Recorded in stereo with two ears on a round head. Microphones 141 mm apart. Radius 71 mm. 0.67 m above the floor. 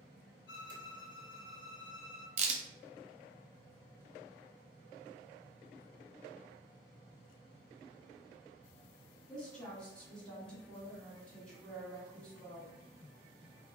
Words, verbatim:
This joust was done to form the hermitage where a recluse dwelt.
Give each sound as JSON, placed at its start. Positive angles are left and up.
{"t": 0.5, "sound": "a violin", "side_deg": 85, "distance_m": 0.8}
{"t": 2.4, "sound": "a crack", "side_deg": -45, "distance_m": 0.5}
{"t": 9.3, "sound": "a woman speaking", "side_deg": 5, "distance_m": 1.5}